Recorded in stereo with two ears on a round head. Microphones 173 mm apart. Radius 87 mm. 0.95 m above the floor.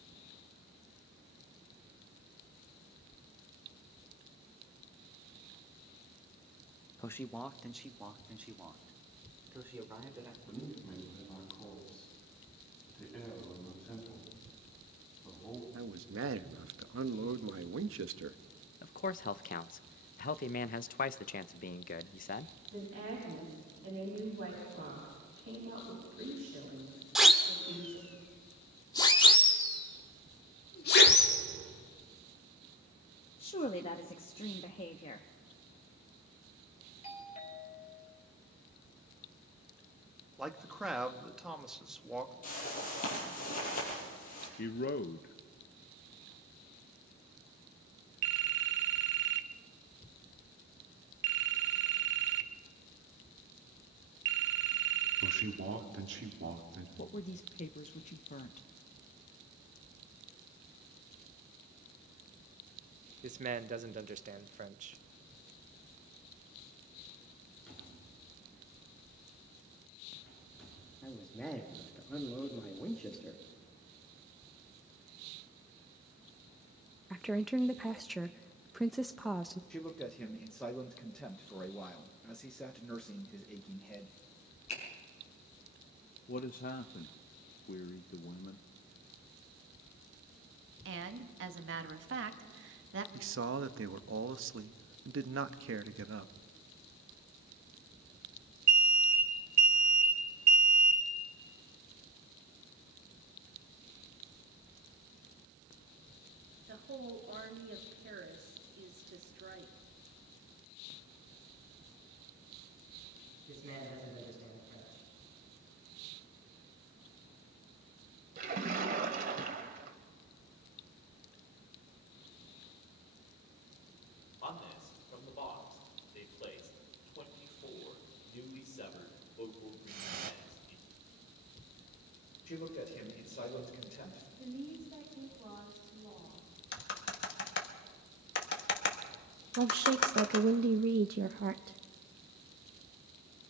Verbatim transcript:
So she walked and she walked and she walked, till she arrived at a... The newspaper had not called the error of the temple. I was mad enough to unload my Winchester. Of course health counts. A healthy man has twice the chance of being good, he said. Then Agnes, in a new white frock, came out with three shillings for each of... Surely that is extreme behavior. Like the crowd, the Thomases walked. He rode. So she walked and she walked and... What were these papers which you burnt? This man doesn't understand French. I was mad enough to unload my Winchester. After entering the pasture, the princess paused. She looked at him in silent contempt for a while, as he sat nursing his aching head. What has happened? Queried the women. And, as a matter of fact, that... He saw that they were all asleep and did not care to get up. The whole army of Paris is to strike. This man doesn't understand French. On this, from the box, they placed twenty-four newly severed vocal green heads in. She looked at him in silent contempt. Believes that ink laws to law. Love shakes like a windy reed your heart.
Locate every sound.
7.0 s a man speaking: 15° left (ahead or behind), 0.6 m; by 10.4 s 15° right (ahead or behind), 3.5 m
10.5 s a man speaking: 5° left (ahead or behind), 6.5 m
15.7 s a man speaking: 75° right (ahead or behind), 1.0 m
18.8 s a man speaking: 45° left (ahead or behind), 0.5 m
22.7 s a woman speaking: 60° right (ahead or behind), 7 m
27.1 s a siren: 5° right (ahead or behind), 2.5 m; by 31.4 s 65° left (ahead or behind), 2 m
33.4 s a woman speaking: 30° left (ahead or behind), 1.0 m
37.0 s a doorbell: 30° left (ahead or behind), 3 m
40.4 s a man speaking: 5° right (ahead or behind), 1.3 m
42.4 s a whoosh: 45° left (ahead or behind), 6.5 m
44.6 s a man speaking: 50° left (ahead or behind), 0.6 m
48.2 s a phone ringing: 60° right (ahead or behind), 0.9 m
55.2 s a man speaking: 70° right (ahead or behind), 2 m
57.0 s a woman speaking: 35° left (ahead or behind), 0.7 m
63.2 s a man speaking: 40° right (ahead or behind), 0.7 m
67.7 s a cupboard door: 5° left (ahead or behind), 6.5 m
71.0 s a man speaking: 5° left (ahead or behind), 1.5 m
77.1 s a woman speaking: centre (ahead or behind), 0.5 m
79.7 s a man speaking: 5° left (ahead or behind), 1.0 m
84.7 s a finger snap: 35° left (ahead or behind), 7 m
86.3 s a man speaking: 45° left (ahead or behind), 0.5 m
90.8 s a woman speaking: 65° right (ahead or behind), 1.5 m
93.1 s a man speaking: 70° right (ahead or behind), 0.9 m
98.7 s an alarm: 55° right (ahead or behind), 2.5 m
106.7 s a woman speaking: 60° right (ahead or behind), 2 m
113.5 s a man speaking: 60° right (ahead or behind), 9 m
118.4 s a splash: 45° right (ahead or behind), 2.0 m
124.4 s a man speaking: 40° left (ahead or behind), 4 m
129.9 s dripping: 45° right (ahead or behind), 1.1 m
132.5 s a man speaking: 45° left (ahead or behind), 3.5 m
134.4 s a woman speaking: 25° right (ahead or behind), 7.5 m
136.7 s typing on a keyboard: 60° left (ahead or behind), 1.6 m
139.6 s a woman speaking: 50° right (ahead or behind), 0.6 m